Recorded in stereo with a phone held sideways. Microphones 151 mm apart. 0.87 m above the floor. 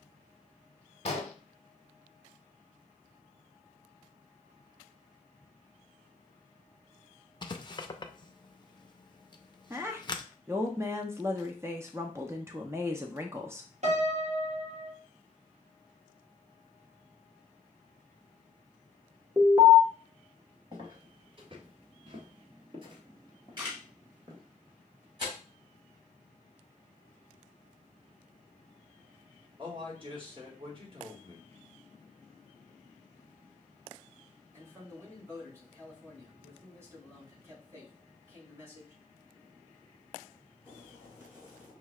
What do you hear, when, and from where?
1.1 s an explosion: 50° left (ahead or behind), 0.8 m
7.4 s writing: 30° left (ahead or behind), 0.5 m
9.7 s a woman speaking: 20° right (ahead or behind), 0.5 m
13.8 s a piano: 55° right (ahead or behind), 1.3 m
19.4 s an alarm: 20° right (ahead or behind), 1.2 m
20.7 s footsteps: 35° right (ahead or behind), 1.2 m; by 24.4 s 25° right (ahead or behind), 1.7 m
23.6 s a camera shutter: 35° right (ahead or behind), 2.5 m
25.2 s tearing paper: 30° right (ahead or behind), 3 m
29.6 s a man speaking: 40° right (ahead or behind), 2 m
34.5 s a man speaking: 20° right (ahead or behind), 3 m
40.6 s boiling: 20° right (ahead or behind), 2.5 m